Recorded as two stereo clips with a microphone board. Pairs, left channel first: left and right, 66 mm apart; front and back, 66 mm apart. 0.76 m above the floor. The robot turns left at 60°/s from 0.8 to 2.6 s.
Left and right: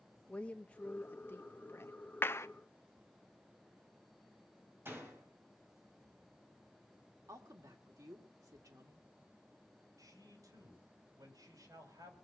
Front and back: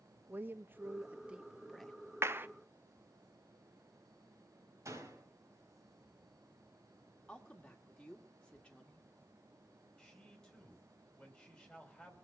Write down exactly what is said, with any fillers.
William drew a deep breath. "I'll come back with you," said Johnny. "She too, when she shall have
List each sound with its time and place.
0.3 s a woman speaking: 145° left, 1.0 m; by 2.0 s 80° left, 1.0 m
2.2 s a clap: 140° left, 0.6 m; by 2.5 s 125° left, 0.6 m
4.8 s a door slam: 145° right, 4 m
7.3 s a woman speaking: 75° right, 2.5 m
10.0 s a man speaking: 80° right, 5 m